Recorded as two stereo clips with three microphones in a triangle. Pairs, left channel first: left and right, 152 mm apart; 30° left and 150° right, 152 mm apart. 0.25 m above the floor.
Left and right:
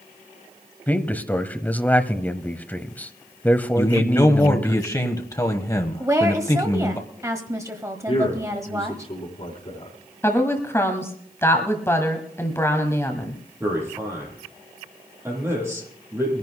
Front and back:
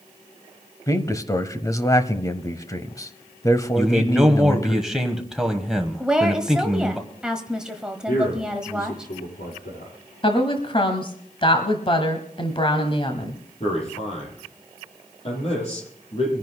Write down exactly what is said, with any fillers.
Dream distortion is lacking in these dreams. Therefore, you may no more be ashamed of telling him. Where is Sylvia? Asked Mister Fulton, looking at his watch. Cover with crumbs, dot with butter, and brown in the oven. Very fine. And this, written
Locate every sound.
0.9 s a man speaking: 30° left, 1.0 m
3.8 s a man speaking: 125° left, 1.1 m
6.0 s a woman speaking: 75° right, 1.3 m
8.1 s a man speaking: 35° left, 8.5 m
10.2 s a woman speaking: 30° left, 1.5 m
13.6 s a man speaking: 15° right, 7 m